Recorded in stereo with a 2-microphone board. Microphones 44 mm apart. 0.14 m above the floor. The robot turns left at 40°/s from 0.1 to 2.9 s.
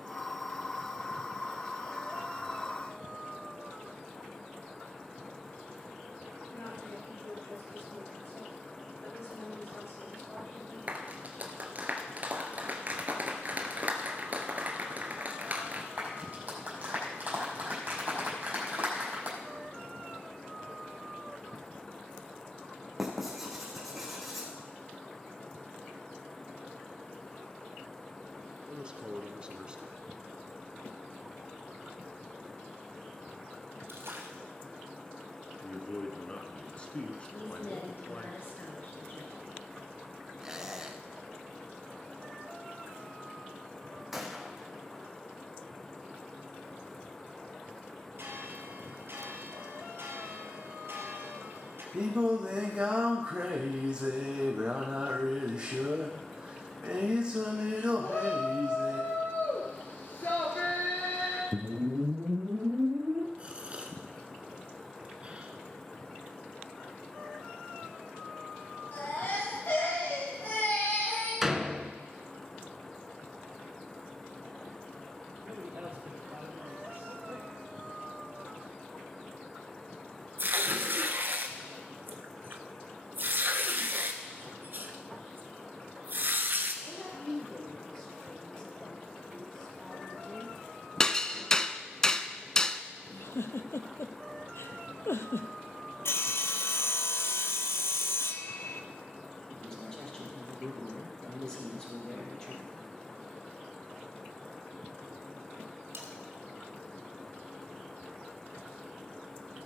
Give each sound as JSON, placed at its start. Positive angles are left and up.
{"t": 6.5, "sound": "a woman speaking", "side_deg": 80, "distance_m": 8.0}
{"t": 10.9, "sound": "a clap", "side_deg": -35, "distance_m": 1.9}
{"t": 16.0, "sound": "a clap", "side_deg": -40, "distance_m": 5.0}
{"t": 23.0, "sound": "writing", "side_deg": 0, "distance_m": 3.5}
{"t": 28.7, "sound": "a man speaking", "side_deg": -20, "distance_m": 1.2}
{"t": 33.9, "sound": "a splash", "side_deg": -70, "distance_m": 2.0}
{"t": 35.6, "sound": "a man speaking", "side_deg": 25, "distance_m": 1.4}
{"t": 37.3, "sound": "a woman speaking", "side_deg": 50, "distance_m": 2.5}
{"t": 40.4, "sound": "a squeak", "side_deg": -10, "distance_m": 1.0}
{"t": 44.1, "sound": "a gunshot", "side_deg": 0, "distance_m": 1.2}
{"t": 48.2, "sound": "a bell", "side_deg": -65, "distance_m": 3.0}
{"t": 51.9, "sound": "singing", "side_deg": -20, "distance_m": 3.0}
{"t": 58.0, "sound": "a shout", "side_deg": 55, "distance_m": 2.5}
{"t": 61.5, "sound": "a whoosh", "side_deg": -50, "distance_m": 0.9}
{"t": 63.4, "sound": "a gasp", "side_deg": -30, "distance_m": 1.7}
{"t": 68.9, "sound": "a baby crying", "side_deg": 65, "distance_m": 8.0}
{"t": 71.4, "sound": "a door slam", "side_deg": -5, "distance_m": 1.2}
{"t": 75.4, "sound": "a man speaking", "side_deg": -35, "distance_m": 4.5}
{"t": 80.4, "sound": "tearing paper", "side_deg": -55, "distance_m": 1.2}
{"t": 86.8, "sound": "a woman speaking", "side_deg": 15, "distance_m": 3.0}
{"t": 91.0, "sound": "hammering", "side_deg": 20, "distance_m": 0.6}
{"t": 93.1, "sound": "a giggle", "side_deg": 80, "distance_m": 0.7}
{"t": 96.0, "sound": "sawing", "side_deg": 75, "distance_m": 0.8}
{"t": 99.5, "sound": "a man speaking", "side_deg": 15, "distance_m": 4.0}
{"t": 105.9, "sound": "cutlery clinking", "side_deg": -70, "distance_m": 2.5}